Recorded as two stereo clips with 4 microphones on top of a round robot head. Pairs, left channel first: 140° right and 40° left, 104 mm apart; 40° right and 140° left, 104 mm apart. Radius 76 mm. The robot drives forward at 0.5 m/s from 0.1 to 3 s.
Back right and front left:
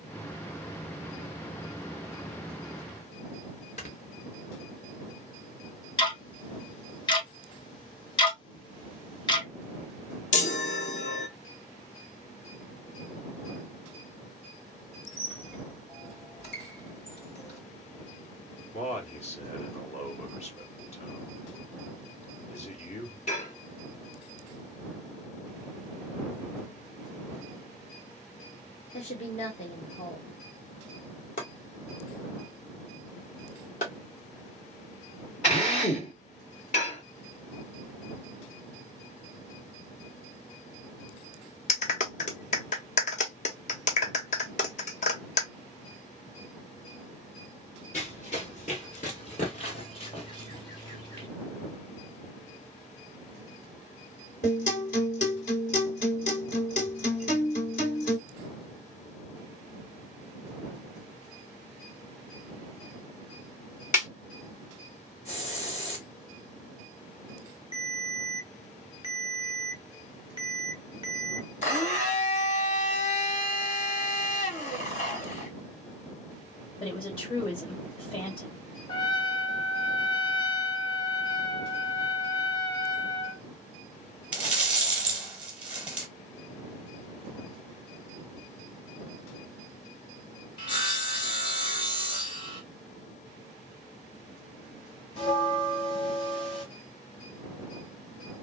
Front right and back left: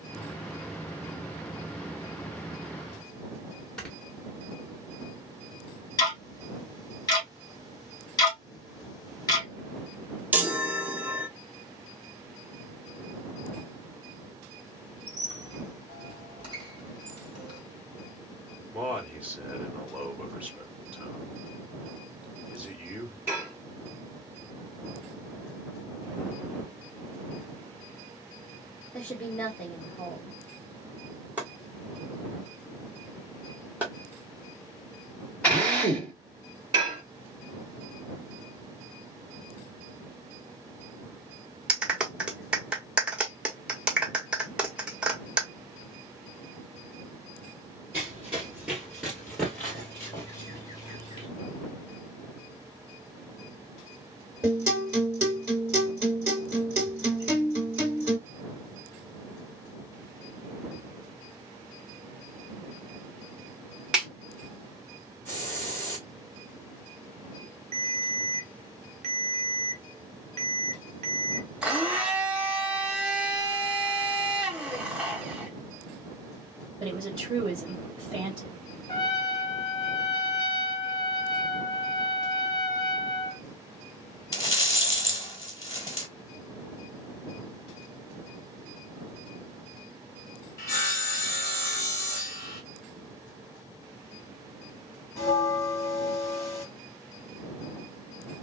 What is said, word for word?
Maud, he said in a low but respectful tone, is it you? There should be nothing in the hole. But it was a truism, phantom.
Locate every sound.
3.8 s snoring: 120° right, 0.9 m
6.0 s ticking: 95° right, 0.8 m
10.3 s a chime: 145° right, 0.5 m
15.1 s a squeak: 170° right, 2.5 m
18.7 s a man speaking: 140° right, 1.4 m
23.3 s dishes clattering: 150° right, 2 m
28.9 s a woman speaking: 120° right, 0.9 m
31.4 s chopping: 145° right, 1.3 m
35.4 s a drill: 120° right, 1.5 m
36.7 s dishes clattering: 165° right, 1.3 m
41.7 s a clap: 140° right, 0.7 m
47.9 s running footsteps: 145° right, 2 m; by 51.3 s 80° right, 1.7 m
54.4 s a guitar: 150° right, 2.5 m
63.9 s a snare drum: 135° right, 1.2 m
65.2 s a hiss: 115° right, 1.8 m
67.7 s a ringtone: 170° left, 1.0 m
71.6 s a blender: 140° right, 0.9 m
76.8 s a woman speaking: 170° right, 1.5 m
78.9 s a trumpet: 95° right, 0.7 m
84.3 s a rattle: 30° right, 0.6 m
90.6 s sawing: 100° right, 0.9 m
95.2 s a bell: 105° right, 1.6 m